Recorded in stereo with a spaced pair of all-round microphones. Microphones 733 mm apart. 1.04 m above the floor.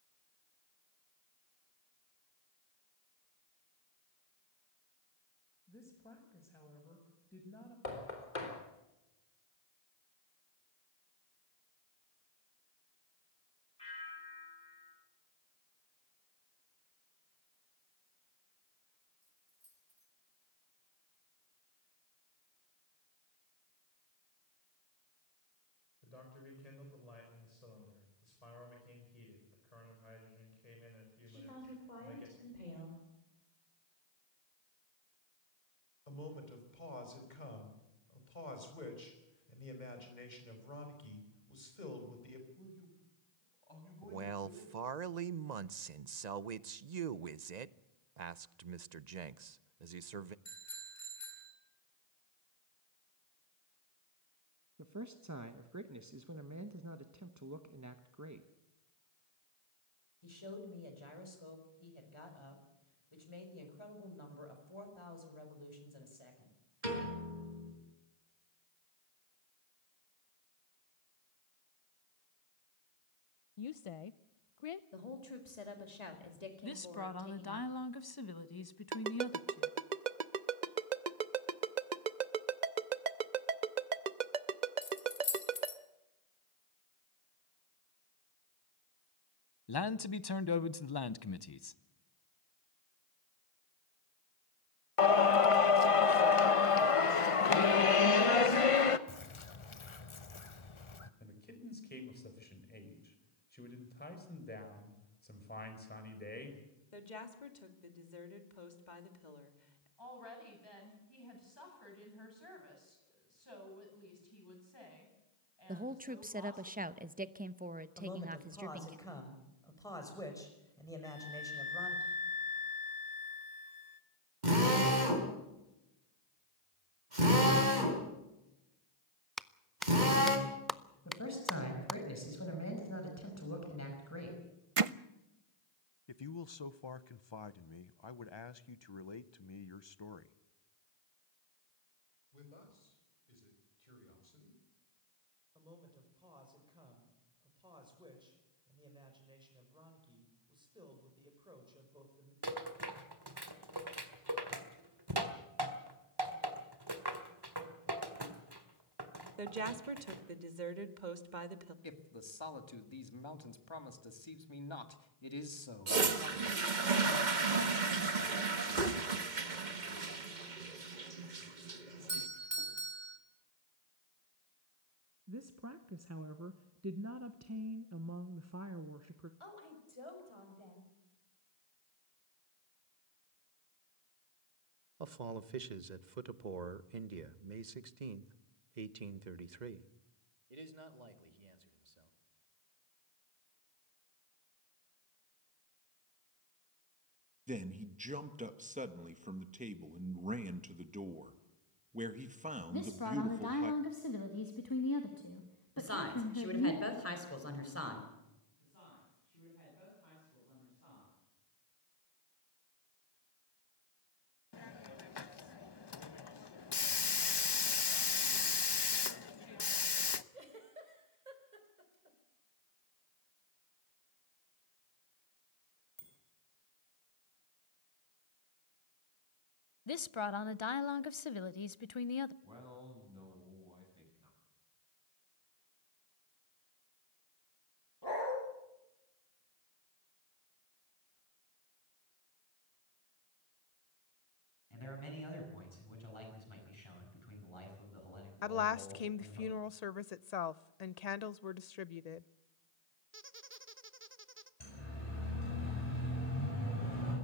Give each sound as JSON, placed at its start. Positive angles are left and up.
{"t": 5.7, "sound": "a woman speaking", "side_deg": 10, "distance_m": 6.0}
{"t": 7.8, "sound": "knocking", "side_deg": 85, "distance_m": 3.5}
{"t": 13.8, "sound": "a bell", "side_deg": 5, "distance_m": 9.5}
{"t": 19.2, "sound": "keys jangling", "side_deg": -80, "distance_m": 5.0}
{"t": 26.0, "sound": "a man speaking", "side_deg": 55, "distance_m": 4.5}
{"t": 31.3, "sound": "a woman speaking", "side_deg": 80, "distance_m": 5.5}
{"t": 36.1, "sound": "a man speaking", "side_deg": 85, "distance_m": 5.0}
{"t": 42.6, "sound": "a man speaking", "side_deg": 40, "distance_m": 7.0}
{"t": 44.0, "sound": "a man speaking", "side_deg": -65, "distance_m": 0.8}
{"t": 50.5, "sound": "a bicycle bell", "side_deg": 20, "distance_m": 7.5}
{"t": 54.8, "sound": "a man speaking", "side_deg": -25, "distance_m": 1.0}
{"t": 60.2, "sound": "a woman speaking", "side_deg": 40, "distance_m": 5.0}
{"t": 66.8, "sound": "a piano", "side_deg": -70, "distance_m": 5.5}
{"t": 73.6, "sound": "a woman speaking", "side_deg": 50, "distance_m": 0.6}
{"t": 74.9, "sound": "a woman speaking", "side_deg": 65, "distance_m": 2.0}
{"t": 76.6, "sound": "a woman speaking", "side_deg": 30, "distance_m": 1.2}
{"t": 78.9, "sound": "a ringtone", "side_deg": -70, "distance_m": 0.8}
{"t": 84.8, "sound": "keys jangling", "side_deg": 70, "distance_m": 1.8}
{"t": 89.7, "sound": "a man speaking", "side_deg": 35, "distance_m": 0.7}
{"t": 95.0, "sound": "singing", "side_deg": 45, "distance_m": 1.0}
{"t": 99.1, "sound": "a bird", "side_deg": 40, "distance_m": 1.0}
{"t": 101.2, "sound": "a man speaking", "side_deg": 15, "distance_m": 4.5}
{"t": 106.9, "sound": "a woman speaking", "side_deg": 75, "distance_m": 2.5}
{"t": 110.0, "sound": "a woman speaking", "side_deg": 35, "distance_m": 8.0}
{"t": 115.7, "sound": "a woman speaking", "side_deg": -10, "distance_m": 0.7}
{"t": 118.0, "sound": "a man speaking", "side_deg": 5, "distance_m": 5.5}
{"t": 121.0, "sound": "a flute", "side_deg": 75, "distance_m": 1.4}
{"t": 124.4, "sound": "a drill", "side_deg": -85, "distance_m": 5.0}
{"t": 129.4, "sound": "a clap", "side_deg": 0, "distance_m": 0.6}
{"t": 131.1, "sound": "a man speaking", "side_deg": 20, "distance_m": 5.0}
{"t": 134.8, "sound": "hammering", "side_deg": -50, "distance_m": 0.6}
{"t": 136.1, "sound": "a man speaking", "side_deg": 40, "distance_m": 0.8}
{"t": 142.3, "sound": "a man speaking", "side_deg": 85, "distance_m": 5.5}
{"t": 145.6, "sound": "a man speaking", "side_deg": -5, "distance_m": 6.0}
{"t": 152.4, "sound": "a rattle", "side_deg": -30, "distance_m": 1.8}
{"t": 159.4, "sound": "a woman speaking", "side_deg": -80, "distance_m": 1.5}
{"t": 161.8, "sound": "a man speaking", "side_deg": 35, "distance_m": 1.8}
{"t": 165.9, "sound": "a toilet flushing", "side_deg": -85, "distance_m": 1.3}
{"t": 172.1, "sound": "a doorbell", "side_deg": -35, "distance_m": 2.5}
{"t": 175.3, "sound": "a woman speaking", "side_deg": -20, "distance_m": 0.9}
{"t": 179.4, "sound": "a woman speaking", "side_deg": 40, "distance_m": 4.5}
{"t": 185.0, "sound": "a man speaking", "side_deg": -75, "distance_m": 1.0}
{"t": 190.5, "sound": "a man speaking", "side_deg": -70, "distance_m": 1.9}
{"t": 197.5, "sound": "a man speaking", "side_deg": -10, "distance_m": 1.4}
{"t": 202.7, "sound": "a woman speaking", "side_deg": 30, "distance_m": 1.9}
{"t": 205.8, "sound": "a woman speaking", "side_deg": 20, "distance_m": 4.5}
{"t": 208.6, "sound": "a woman speaking", "side_deg": 90, "distance_m": 8.5}
{"t": 214.5, "sound": "a hiss", "side_deg": 35, "distance_m": 0.7}
{"t": 220.3, "sound": "a giggle", "side_deg": -75, "distance_m": 3.0}
{"t": 226.0, "sound": "a bicycle bell", "side_deg": 70, "distance_m": 5.0}
{"t": 229.9, "sound": "a woman speaking", "side_deg": 45, "distance_m": 0.6}
{"t": 232.4, "sound": "a man speaking", "side_deg": -5, "distance_m": 8.5}
{"t": 238.0, "sound": "a dog barking", "side_deg": 35, "distance_m": 8.5}
{"t": 244.7, "sound": "a man speaking", "side_deg": 40, "distance_m": 8.0}
{"t": 248.4, "sound": "a woman speaking", "side_deg": 60, "distance_m": 0.7}
{"t": 253.1, "sound": "a squeak", "side_deg": -20, "distance_m": 0.6}
{"t": 254.6, "sound": "a siren", "side_deg": 65, "distance_m": 9.5}